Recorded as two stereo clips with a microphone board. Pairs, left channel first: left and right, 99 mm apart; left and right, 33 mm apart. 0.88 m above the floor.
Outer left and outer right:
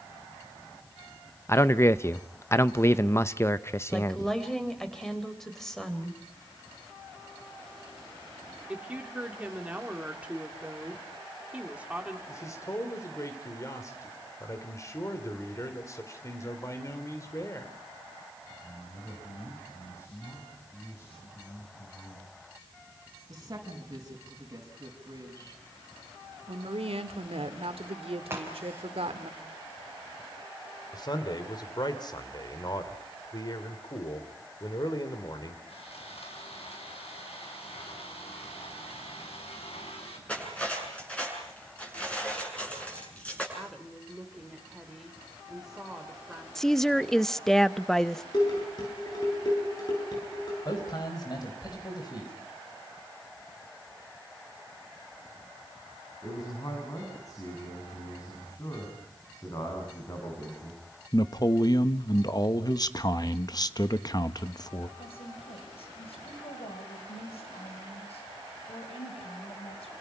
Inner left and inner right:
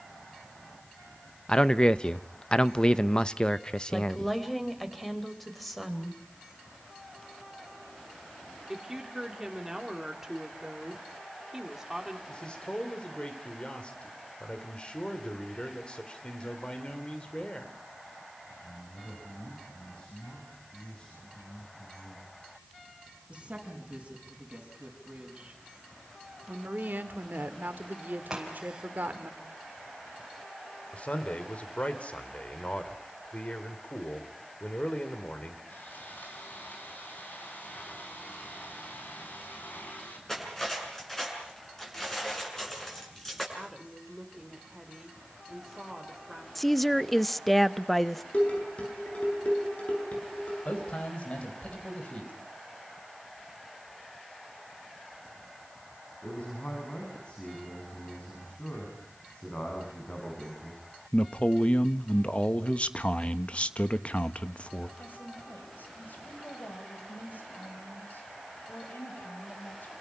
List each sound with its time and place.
1.5 s a man speaking: 25° left (ahead or behind), 0.8 m
3.9 s a woman speaking: 5° left (ahead or behind), 3.5 m
8.7 s a woman speaking: 15° right (ahead or behind), 3 m
12.3 s a man speaking: 30° left (ahead or behind), 4 m
18.6 s a man speaking: 30° left (ahead or behind), 8 m
23.3 s a woman speaking: 35° right (ahead or behind), 6.5 m
26.5 s a woman speaking: 85° right, 2 m
28.3 s a crack: 25° right (ahead or behind), 5 m
30.9 s a man speaking: 45° left (ahead or behind), 2.5 m
35.7 s sawing: 80° left, 6 m
40.3 s cutlery clinking: 15° left (ahead or behind), 7 m
43.6 s a woman speaking: 5° right (ahead or behind), 3 m
46.5 s a woman speaking: 5° left (ahead or behind), 0.7 m
48.3 s dishes clattering: 45° left (ahead or behind), 9.5 m
50.6 s a man speaking: 45° left (ahead or behind), 5.5 m
56.2 s a man speaking: 35° left (ahead or behind), 6 m
61.1 s a man speaking: 40° left (ahead or behind), 1.1 m
65.0 s a woman speaking: 80° left, 5 m